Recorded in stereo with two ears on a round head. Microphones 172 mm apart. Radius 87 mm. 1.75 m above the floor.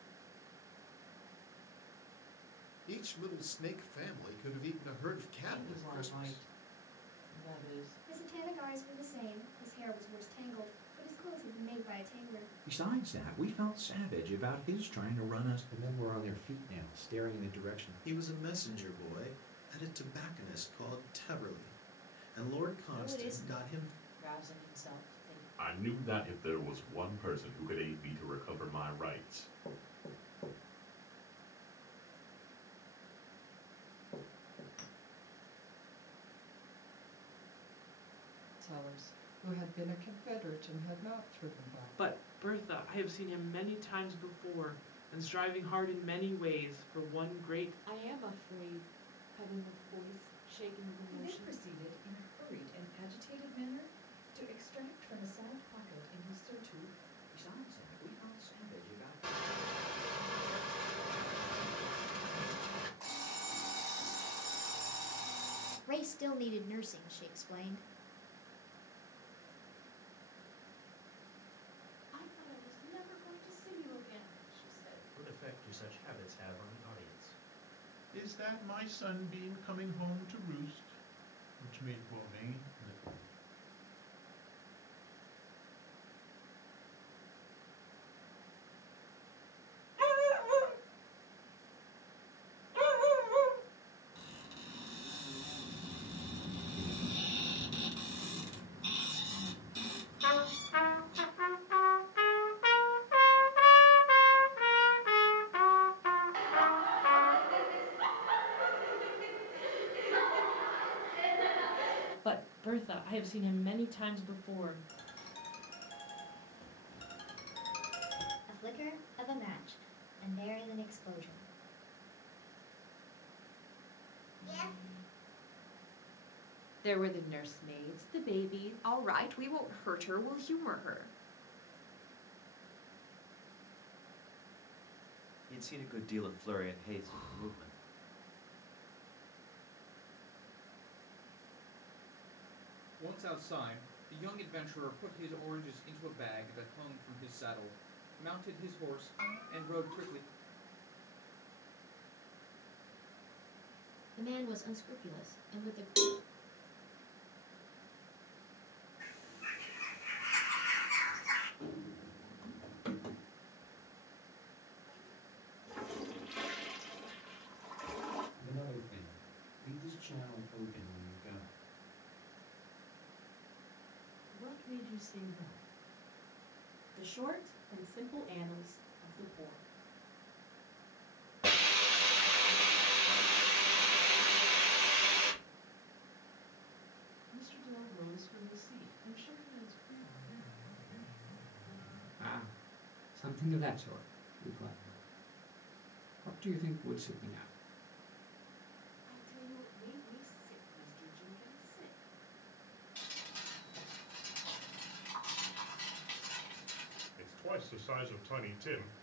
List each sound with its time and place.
2.9 s a man speaking: 75° left (ahead or behind), 0.8 m
5.5 s a woman speaking: 25° left (ahead or behind), 1.8 m
8.1 s a woman speaking: 15° right (ahead or behind), 2.5 m
12.7 s a man speaking: 60° right (ahead or behind), 0.5 m
15.7 s a man speaking: 40° right (ahead or behind), 0.8 m
18.1 s a man speaking: 50° left (ahead or behind), 0.8 m
22.9 s a woman speaking: 20° left (ahead or behind), 2.0 m
25.6 s a man speaking: 10° right (ahead or behind), 1.5 m
29.6 s knocking: 20° left (ahead or behind), 0.9 m
34.8 s a clink: 20° left (ahead or behind), 2.5 m
38.6 s a woman speaking: 40° right (ahead or behind), 1.0 m
42.0 s a woman speaking: 65° left (ahead or behind), 0.8 m
47.9 s a woman speaking: 35° right (ahead or behind), 0.8 m
51.1 s a woman speaking: 20° right (ahead or behind), 1.3 m
57.3 s a man speaking: 25° left (ahead or behind), 1.3 m
59.2 s crushing: 5° right (ahead or behind), 2 m
63.0 s an alarm clock: 20° right (ahead or behind), 1.8 m
65.9 s a woman speaking: 40° left (ahead or behind), 0.6 m
72.1 s a woman speaking: 20° left (ahead or behind), 2 m
75.2 s a man speaking: 10° right (ahead or behind), 1.5 m
78.1 s a man speaking: 55° right (ahead or behind), 0.8 m
83.0 s knocking: 10° right (ahead or behind), 0.7 m
90.0 s a dog barking: 25° right (ahead or behind), 1.5 m
94.2 s a squeak: 20° right (ahead or behind), 2.0 m
100.2 s a trumpet: 65° left (ahead or behind), 0.9 m
106.3 s laughter: 45° right (ahead or behind), 0.9 m
112.2 s a woman speaking: 30° left (ahead or behind), 0.8 m
114.9 s a ringtone: 30° left (ahead or behind), 0.9 m
118.5 s a woman speaking: 35° left (ahead or behind), 1.4 m
124.4 s a child speaking: 35° left (ahead or behind), 0.6 m
126.8 s a woman speaking: 55° left (ahead or behind), 0.8 m
128.8 s a woman speaking: 70° left (ahead or behind), 0.7 m
135.5 s a man speaking: 5° left (ahead or behind), 0.9 m
137.0 s breathing: 20° left (ahead or behind), 1.1 m
143.0 s a man speaking: 50° right (ahead or behind), 0.6 m
149.2 s a bell: 20° left (ahead or behind), 2.5 m
154.2 s a woman speaking: 30° right (ahead or behind), 1.6 m
156.0 s a cowbell: 5° right (ahead or behind), 1.1 m
159.0 s a bird: 15° left (ahead or behind), 1.3 m
161.6 s running footsteps: centre (ahead or behind), 2 m; by 163.2 s 5° right (ahead or behind), 2.5 m
163.6 s a toilet flushing: centre (ahead or behind), 0.5 m
168.4 s a man speaking: 15° left (ahead or behind), 2 m
174.3 s a woman speaking: centre (ahead or behind), 2 m
177.0 s a woman speaking: 20° right (ahead or behind), 2 m
181.4 s a hiss: 20° right (ahead or behind), 2 m
187.3 s a woman speaking: 20° right (ahead or behind), 1.5 m
189.9 s a piano: 45° left (ahead or behind), 0.8 m
192.2 s a man speaking: 30° right (ahead or behind), 1.7 m
199.1 s a woman speaking: 5° left (ahead or behind), 1.9 m
202.9 s dripping: 10° left (ahead or behind), 1.6 m
207.2 s a man speaking: 55° right (ahead or behind), 0.8 m